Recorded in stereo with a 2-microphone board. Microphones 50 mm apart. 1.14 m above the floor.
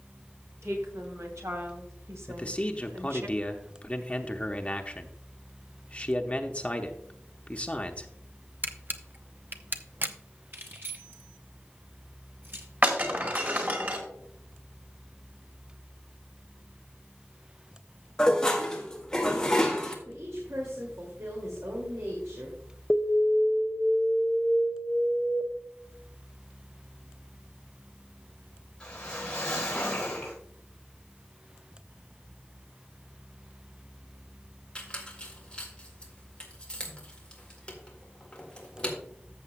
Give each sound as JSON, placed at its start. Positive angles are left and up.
{"t": 0.6, "sound": "a woman speaking", "side_deg": -75, "distance_m": 3.0}
{"t": 2.3, "sound": "a man speaking", "side_deg": 25, "distance_m": 0.8}
{"t": 8.6, "sound": "a camera shutter", "side_deg": -40, "distance_m": 0.6}
{"t": 10.5, "sound": "keys jangling", "side_deg": -50, "distance_m": 1.4}
{"t": 12.8, "sound": "breaking glass", "side_deg": -40, "distance_m": 2.5}
{"t": 18.2, "sound": "dishes clattering", "side_deg": 15, "distance_m": 1.3}
{"t": 20.1, "sound": "a woman speaking", "side_deg": -85, "distance_m": 2.5}
{"t": 22.9, "sound": "an alarm", "side_deg": 20, "distance_m": 0.6}
{"t": 28.8, "sound": "a whoosh", "side_deg": 20, "distance_m": 4.0}
{"t": 34.8, "sound": "a squeak", "side_deg": 20, "distance_m": 1.8}